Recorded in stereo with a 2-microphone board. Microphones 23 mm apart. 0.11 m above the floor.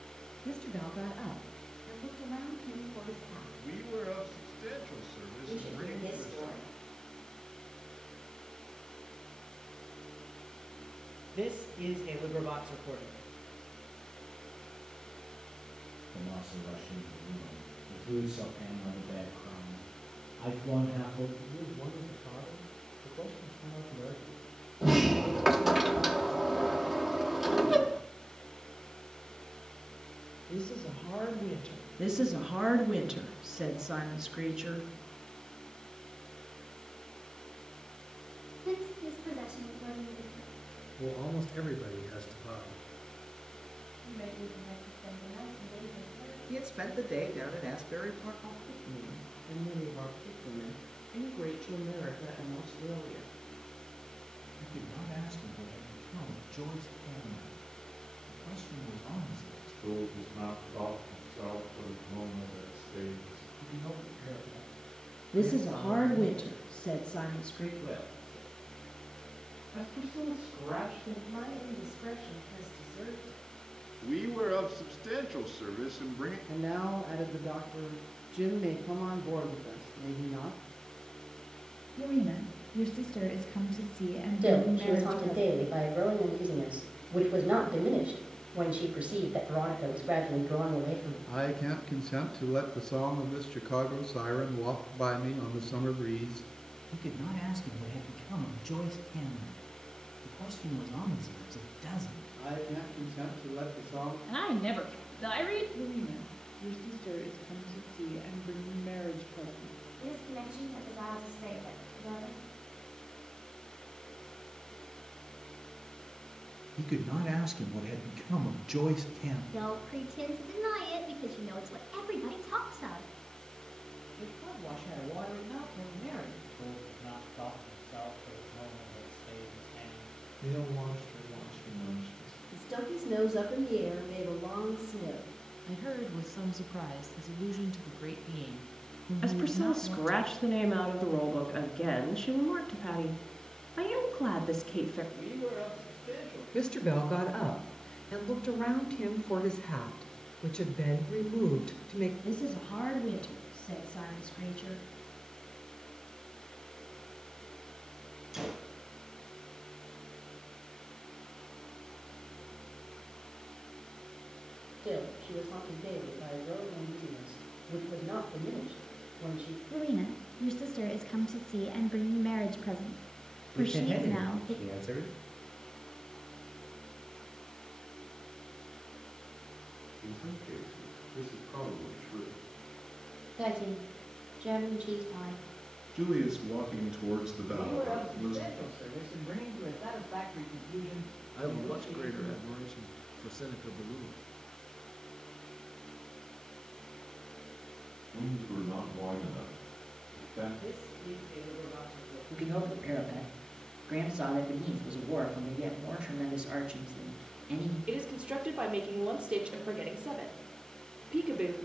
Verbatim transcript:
Mister Bell got up and looked around him for his hat. We were of substantial service you in should bringing hear his the story. This is a LibriVox recording. Tommaso rushed into the room, the food stuff hanging on the bed, crying. I'd flown half over. He was one with the Father? The questions turned out to argue. This is a hard winter. This is a hard winter, said Simon Screecher. Next year's production recording is coming. Well, almost everybody has to buy. You might even like to spend the night in David Park. He had spent the day down at Asbury Park Hall picnicking, and many of Arctic women emigrate to America and Australia. He did not ask him what had become of George Hanlon. The question was on his lips. George has not thought himself but his moment at stages. He could help the parapet. This is a hard winter, said Simon Screecher. Well, said Steve. Has Priscilla scratched him? My indiscretion has deserved it. We were of substantial service in bringing... And now, added the doctor, Jim may come on board with us, may he not? Marina, your sister is come to see and... Still, she was haunted daily by a growing uneasiness, which was not diminished when she perceived that Veronica was gradually drawing away from her. I can't consent to let the song of this Chicago siren waft by me on the summer breeze. He could not ask him what had become of Joyce Hanlon. The question was on his lips a dozen. I can't consent to let the song... And I never can. Did I read? Marina, your sister is come to see and bring you marriage present. It is mentioned that the vows is very good, beloved. He could not ask him what had become of Joyce Hanlon. Don't pretend to deny it, because you know it's what everybody talks of. If Hogwash had a watery mouth when he married. George has not thought himself but his moment at stages hanging. Hail, monster, monster, monstrous. He stuck his nose up in the air and made a long sniff. I heard with some surprise his allusion to the great being. As Priscilla scratched the name out of the rollbook again, she remarked to Patty, I am glad this Kate Fair... We were of substantial... Mister Bell got up and looked around him for his hat, which had been removed to make... This is a hard winter, said Simon Screecher. Still, she was haunted daily by a growing uneasiness, which was not diminished when she... Marina, your sister is come to see and bring you marriage present. For she is now... She answered. In some cases, this is probably true. thirteen. German cheese pie. Julius, walking towards the bow, we were of substantial was... service in bringing to a satisfactory conclusion... I have a much greater admiration for Seneca Ballou. Wings were not wide enough. This is a LibriVox report. Who can help the parapet? Graham saw that beneath was a wharf under yet more tremendous archings than any... It is constructed by making one stitch and forgetting seven. Peekaboo.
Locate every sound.
0.5 s a woman speaking: 45° left (ahead or behind), 2.5 m; by 3.5 s 15° right (ahead or behind), 3.5 m
3.6 s a man speaking: 10° right (ahead or behind), 1.5 m
5.5 s a woman speaking: 75° right (ahead or behind), 5 m
11.3 s a man speaking: 50° right (ahead or behind), 2.5 m
16.1 s a man speaking: 30° right (ahead or behind), 3 m
21.4 s a man speaking: 35° left (ahead or behind), 3 m
24.8 s a sliding door: 15° right (ahead or behind), 0.7 m
30.5 s a woman speaking: 50° left (ahead or behind), 2.5 m
32.0 s a woman speaking: 25° right (ahead or behind), 1.7 m
38.6 s a woman speaking: 45° right (ahead or behind), 5 m
41.0 s a man speaking: 30° left (ahead or behind), 1.8 m
44.0 s a woman speaking: 45° right (ahead or behind), 7.5 m
46.5 s a man speaking: 40° right (ahead or behind), 1.8 m
48.4 s a woman speaking: 15° left (ahead or behind), 1.7 m
54.6 s a man speaking: 10° left (ahead or behind), 3.5 m
59.8 s a man speaking: 70° right (ahead or behind), 5.5 m
63.6 s a man speaking: 80° right, 7.5 m
65.3 s a woman speaking: 45° left (ahead or behind), 2.0 m
67.8 s a man speaking: 25° right (ahead or behind), 2.5 m
69.7 s a woman speaking: 60° right (ahead or behind), 4 m
71.3 s a woman speaking: 30° right (ahead or behind), 5 m
74.0 s a man speaking: 10° right (ahead or behind), 1.2 m
76.5 s a man speaking: 30° right (ahead or behind), 1.9 m
82.0 s a woman speaking: 30° left (ahead or behind), 2.5 m
84.4 s a woman speaking: 75° right (ahead or behind), 4 m
91.3 s a man speaking: 30° left (ahead or behind), 1.4 m
96.9 s a man speaking: 10° left (ahead or behind), 2.5 m
102.4 s a man speaking: 60° right (ahead or behind), 3 m
104.3 s a woman speaking: 30° left (ahead or behind), 1.4 m
105.8 s a woman speaking: 60° left (ahead or behind), 1.9 m
110.0 s a woman speaking: 45° right (ahead or behind), 7 m
116.8 s a man speaking: 15° right (ahead or behind), 1.7 m
119.5 s a woman speaking: 25° right (ahead or behind), 1.5 m
124.2 s a man speaking: 5° left (ahead or behind), 3.5 m
126.6 s a man speaking: 65° left (ahead or behind), 2.5 m
130.4 s a man speaking: 15° left (ahead or behind), 3.5 m
132.5 s a woman speaking: 25° right (ahead or behind), 3.5 m
135.7 s a woman speaking: centre (ahead or behind), 1.1 m
139.2 s a woman speaking: 20° left (ahead or behind), 1.5 m
145.1 s a man speaking: 55° right (ahead or behind), 3 m
146.5 s a woman speaking: 35° left (ahead or behind), 1.5 m
152.2 s a woman speaking: 55° left (ahead or behind), 2.5 m
158.3 s a gunshot: 15° right (ahead or behind), 1.2 m
164.8 s a woman speaking: 70° right (ahead or behind), 3.5 m
169.7 s a woman speaking: 30° left (ahead or behind), 1.2 m
173.6 s a man speaking: 10° left (ahead or behind), 2.5 m
180.0 s a man speaking: 50° right (ahead or behind), 6 m
183.4 s a woman speaking: 55° right (ahead or behind), 4.5 m
185.9 s a man speaking: 30° right (ahead or behind), 1.5 m
187.5 s a man speaking: 75° right (ahead or behind), 6.5 m
191.3 s a man speaking: 20° left (ahead or behind), 1.2 m
198.1 s a man speaking: 65° right (ahead or behind), 4 m
200.6 s a man speaking: 40° right (ahead or behind), 2.5 m
202.3 s a man speaking: 50° right (ahead or behind), 2 m
207.9 s a woman speaking: 60° right (ahead or behind), 2 m